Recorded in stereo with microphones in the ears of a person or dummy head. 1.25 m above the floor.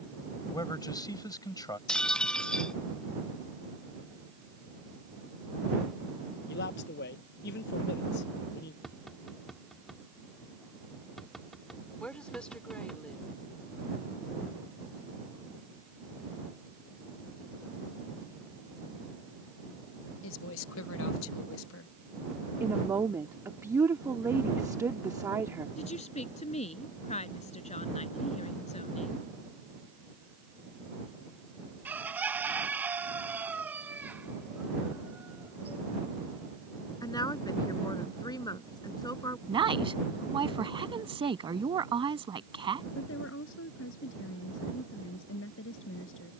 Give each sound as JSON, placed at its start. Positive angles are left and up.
{"t": 0.5, "sound": "a man speaking", "side_deg": 20}
{"t": 1.9, "sound": "dishes clattering", "side_deg": 5}
{"t": 6.5, "sound": "a man speaking", "side_deg": 60}
{"t": 8.8, "sound": "tapping", "side_deg": 0}
{"t": 12.0, "sound": "a woman speaking", "side_deg": 5}
{"t": 20.2, "sound": "a woman speaking", "side_deg": 80}
{"t": 22.6, "sound": "a woman speaking", "side_deg": -20}
{"t": 25.8, "sound": "a woman speaking", "side_deg": 35}
{"t": 31.9, "sound": "a bird", "side_deg": -10}
{"t": 37.0, "sound": "a woman speaking", "side_deg": 20}
{"t": 39.5, "sound": "a woman speaking", "side_deg": -30}
{"t": 43.0, "sound": "a woman speaking", "side_deg": 75}